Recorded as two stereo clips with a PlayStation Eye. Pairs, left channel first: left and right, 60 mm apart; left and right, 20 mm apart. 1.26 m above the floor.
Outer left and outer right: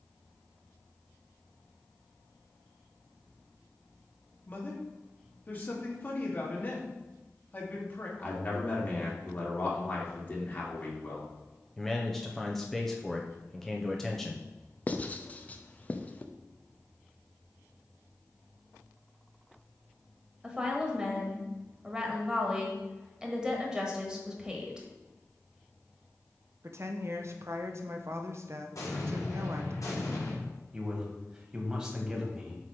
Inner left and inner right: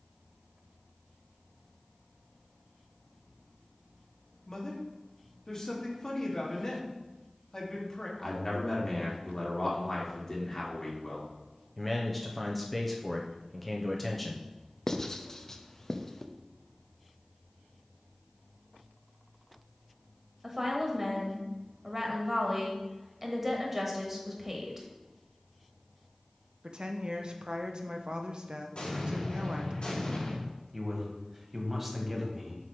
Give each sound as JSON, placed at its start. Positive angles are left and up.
{"t": 4.5, "sound": "a man speaking", "side_deg": 35, "distance_m": 1.7}
{"t": 8.2, "sound": "a man speaking", "side_deg": 30, "distance_m": 2.0}
{"t": 11.8, "sound": "a man speaking", "side_deg": 5, "distance_m": 0.6}
{"t": 14.9, "sound": "writing", "side_deg": 25, "distance_m": 0.5}
{"t": 20.4, "sound": "a woman speaking", "side_deg": -10, "distance_m": 1.4}
{"t": 26.6, "sound": "a woman speaking", "side_deg": -50, "distance_m": 0.8}
{"t": 28.8, "sound": "an explosion", "side_deg": 65, "distance_m": 2.5}
{"t": 30.7, "sound": "a man speaking", "side_deg": -15, "distance_m": 1.6}